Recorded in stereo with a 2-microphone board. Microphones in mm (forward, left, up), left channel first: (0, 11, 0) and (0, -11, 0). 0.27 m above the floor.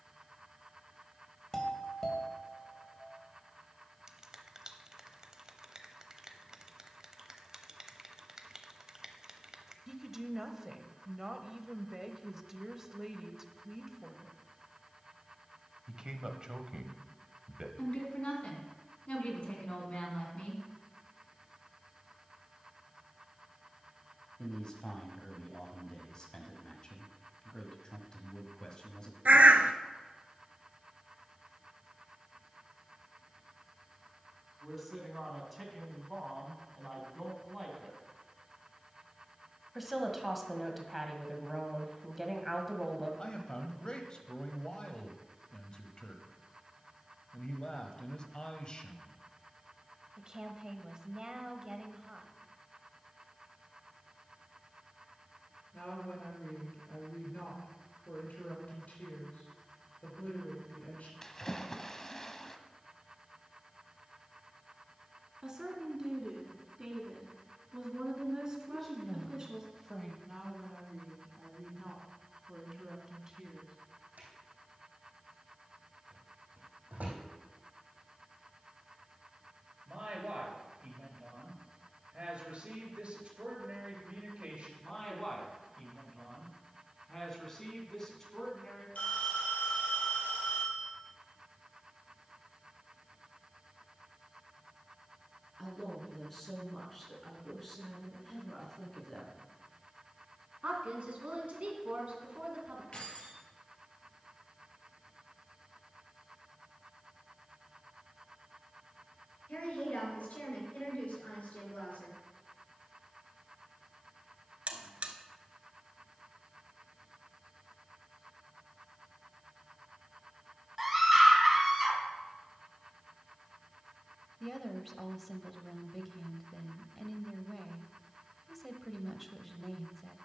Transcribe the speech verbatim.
He could do nothing, not even beg his dearest lady to plead for him. He came up choking. That I'm good for nothing. Nobody will take an old man like me. In these fine early autumn days spent at Matcham, the great Trumpeton Wood question was a We're sitting on a ticking bomb, and I don't like it. Priscilla tossed the note to Patty with a groan, and getting out the roll book. I have found grapes growing wild, answered Turk. And he laughed, and his eyes shone. The campaign was now getting hot. Now when I read, I read not for interrupted tears, obliterate the edge. A certain Dudu, David, was one of the most Russian officials. Frank, now when I read, I read not for interrupted tears. My wife, he went on, has received this extraordinary communication. My wife, he went on, has received this extraordinary... I long for them so much that I grow sad whenever I think of them. Hopkins is willing to meet Forbes before the public. Harry Haydock, as chairman, introduced Honest Jim Glauser. The others all assembled around Big Hand then, and in their way, they said pretty much what Genet had said.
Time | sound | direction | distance
1.5 | a doorbell | 15° left (ahead or behind) | 2 m
4.1 | a finger snap | 25° right (ahead or behind) | 0.9 m
9.9 | a woman speaking | 20° right (ahead or behind) | 0.9 m
15.9 | a man speaking | 30° right (ahead or behind) | 1.0 m
17.8 | a woman speaking | 50° left (ahead or behind) | 2.5 m
24.4 | a man speaking | 35° left (ahead or behind) | 1.2 m
29.2 | a bird | 80° right | 0.9 m
34.6 | a man speaking | centre (ahead or behind) | 2 m
39.8 | a woman speaking | 5° right (ahead or behind) | 1.5 m
43.2 | a man speaking | 35° left (ahead or behind) | 1.1 m
50.2 | a woman speaking | 30° right (ahead or behind) | 1.0 m
55.7 | a woman speaking | 70° left (ahead or behind) | 4.5 m
61.2 | a splash | 20° left (ahead or behind) | 0.8 m
65.4 | a woman speaking | 30° right (ahead or behind) | 2.5 m
68.7 | a woman speaking | 10° left (ahead or behind) | 1.1 m
70.3 | a woman speaking | 25° right (ahead or behind) | 2.5 m
74.2 | a drawer | 85° right | 3.5 m
79.9 | a man speaking | 45° right (ahead or behind) | 3.5 m
84.8 | a man speaking | 15° left (ahead or behind) | 3 m
89.0 | a phone ringing | 65° left (ahead or behind) | 5 m
95.6 | a man speaking | 10° left (ahead or behind) | 3 m
100.6 | a woman speaking | 60° right (ahead or behind) | 3 m
102.9 | keys jangling | 45° left (ahead or behind) | 3.5 m
109.5 | a woman speaking | 75° left (ahead or behind) | 4 m
114.7 | a buzzer | 60° right (ahead or behind) | 1.0 m
120.8 | a scream | 10° right (ahead or behind) | 2.5 m
124.4 | a woman speaking | centre (ahead or behind) | 0.9 m